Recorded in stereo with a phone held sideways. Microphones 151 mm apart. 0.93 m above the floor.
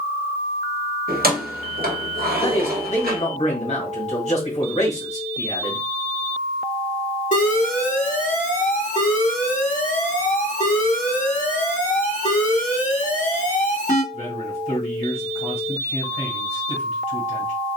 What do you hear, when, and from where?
1.1 s keys jangling: 85° right, 0.8 m
2.4 s a man speaking: 45° left (ahead or behind), 1.5 m
7.3 s an alarm: 55° left (ahead or behind), 1.1 m
14.1 s a man speaking: 45° left (ahead or behind), 1.5 m